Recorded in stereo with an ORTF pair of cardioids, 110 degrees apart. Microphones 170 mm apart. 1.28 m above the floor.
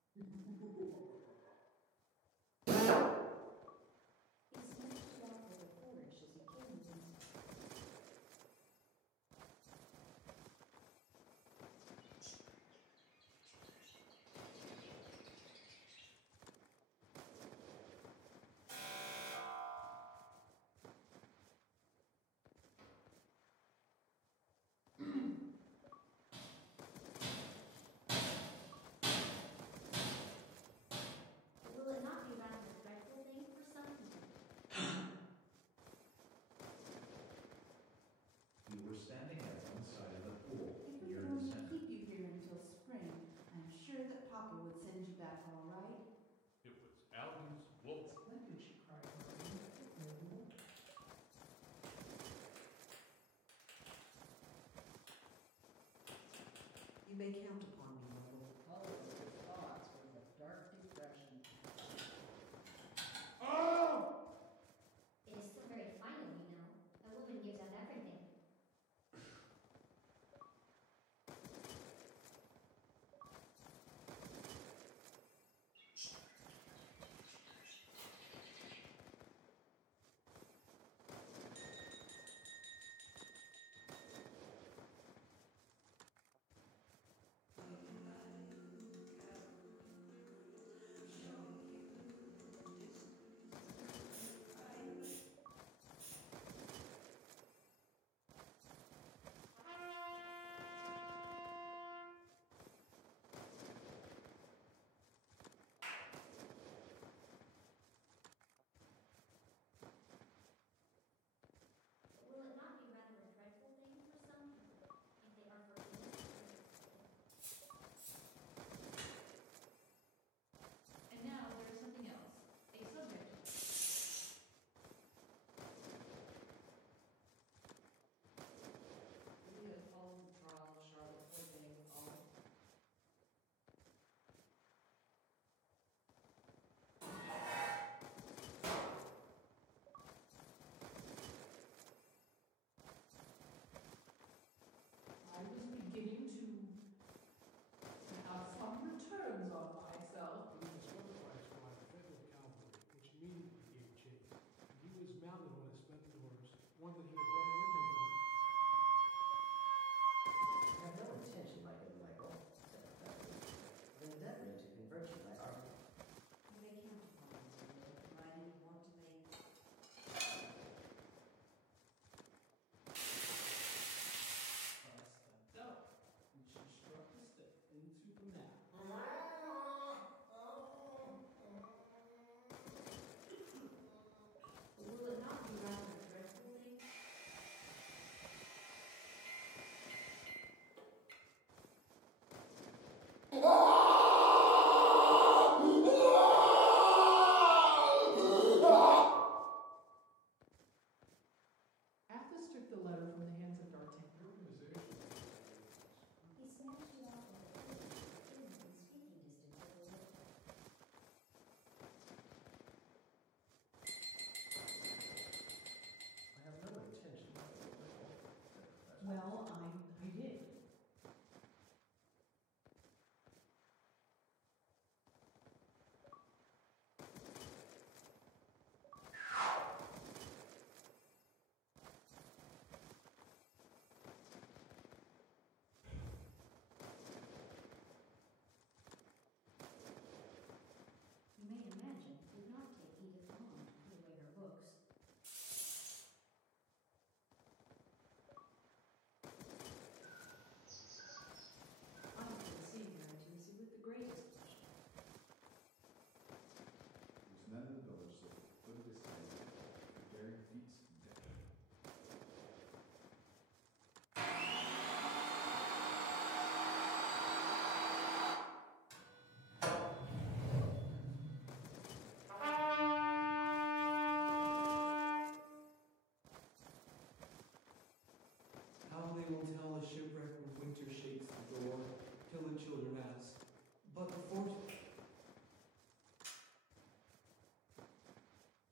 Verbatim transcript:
You were standing at one side of the pool. If we were going to keep you here until spring, I'm sure that Papa would send you back all right. It was Alice Wolf. When did she cry? You may count upon me, Michael. All of your thoughts were the dark depression. Oh! It is still very final, you know. A woman gives up everything. I was beginning to have some returns on myself. He was supervised by the federal cavalry, which immediately gave chase. He was mounted on a splendid horse, one that he had brought with him. I have no intention, my good Michael, said the federal, of endeavoring to convert you by argument. You may count upon this, provided you want to make. And she struck the stick into the mat. Will it not be rather dreadfully? Athos took the letter from the hands of D'Artagnan. He snatched it off of the foot within speaking distance of the lip. I have no intention of Well, I, I did. You may imagine it did not take Edith long to put away her books. I have been seeing her intimacy with the greatest pleasure. There's none in the village that could put this thing to daring feats and death. How they will tell a shipwreck when winter shakes the door, till the children ask, but the fort...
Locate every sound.
0.1 s laughter: 20° right, 0.9 m; by 1.6 s 60° right, 1.3 m
2.7 s a drill: 60° right, 0.5 m
4.5 s a woman speaking: 10° right, 0.7 m
7.2 s a camera shutter: 35° right, 0.9 m
12.0 s a bird: 5° right, 0.9 m
18.7 s an alarm: 70° right, 1.4 m
22.8 s a drawer: 50° right, 1.3 m
25.0 s throat clearing: 5° right, 0.5 m
26.3 s a rattle: 35° right, 1.0 m
31.6 s a woman speaking: 15° right, 1.4 m
34.7 s a gasp: 5° left, 0.5 m
38.7 s a man speaking: 60° right, 1.1 m
40.9 s a woman speaking: 20° right, 0.5 m
46.6 s a man speaking: 45° left, 0.6 m
48.1 s a woman speaking: 55° right, 1.3 m
50.5 s tapping: 30° right, 1.4 m
57.1 s a woman speaking: 60° left, 0.6 m
58.5 s a woman speaking: 20° right, 1.6 m
61.4 s typing on a keyboard: 50° right, 0.8 m
63.4 s a scream: 65° right, 0.6 m
65.3 s a woman speaking: 30° right, 1.0 m
69.1 s breathing: 60° right, 1.0 m
75.8 s a bird: 10° right, 0.9 m
77.9 s chopping: 60° right, 0.9 m
81.5 s tapping: 45° right, 0.8 m
87.6 s a guitar: 5° left, 0.5 m
94.1 s a hiss: 35° right, 0.7 m
99.5 s a trumpet: 25° right, 0.5 m
105.8 s a clap: 40° right, 1.0 m
112.2 s a woman speaking: 30° right, 1.1 m
117.3 s cutlery clinking: 30° right, 1.6 m
118.9 s dripping: 10° left, 0.6 m
121.1 s a woman speaking: 55° right, 1.0 m
123.5 s a rattle: 40° right, 1.1 m
129.4 s a woman speaking: 40° right, 1.3 m
131.2 s cutlery clinking: 35° right, 1.2 m
137.0 s dishes clattering: 25° right, 0.8 m
138.6 s an explosion: 40° right, 0.9 m
145.2 s a woman speaking: 40° right, 1.3 m
150.5 s a man speaking: 10° left, 0.6 m
157.2 s a flute: 50° right, 0.9 m
160.7 s a man speaking: 5° right, 0.7 m
166.5 s a woman speaking: 5° right, 1.0 m
169.3 s dishes clattering: 40° right, 0.6 m
172.9 s frying: 45° right, 0.6 m
174.8 s a man speaking: 60° right, 1.5 m
178.7 s crying: 30° right, 0.9 m
183.3 s a cough: 70° right, 1.2 m
184.8 s a woman speaking: 50° right, 1.2 m
186.8 s a hair dryer: 35° right, 1.3 m
189.2 s a microwave: 30° right, 0.5 m
193.3 s a scream: 10° right, 0.6 m
199.1 s a piano: 15° left, 0.8 m
202.1 s a woman speaking: 60° right, 0.6 m
204.1 s a man speaking: 20° right, 1.2 m
206.4 s a woman speaking: 15° right, 1.1 m
213.8 s tapping: 10° right, 0.6 m
216.3 s a man speaking: 10° left, 0.8 m
219.0 s a woman speaking: 5° right, 1.0 m
229.1 s a whoosh: 60° right, 1.0 m
235.8 s breathing: 25° right, 1.1 m
241.4 s a woman speaking: 10° right, 1.1 m
245.2 s a rattle: 45° right, 1.2 m
250.0 s a bird: 45° right, 1.1 m
252.2 s a woman speaking: 65° left, 0.5 m
257.3 s a man speaking: 20° right, 1.7 m
261.2 s breathing: 5° right, 0.6 m
264.1 s a blender: 55° right, 0.5 m
268.9 s a sliding door: 20° right, 1.3 m
272.3 s a trumpet: 25° right, 1.4 m
278.9 s a man speaking: 55° right, 0.8 m
284.7 s a finger snap: 25° right, 1.1 m
286.2 s a camera shutter: 15° right, 0.8 m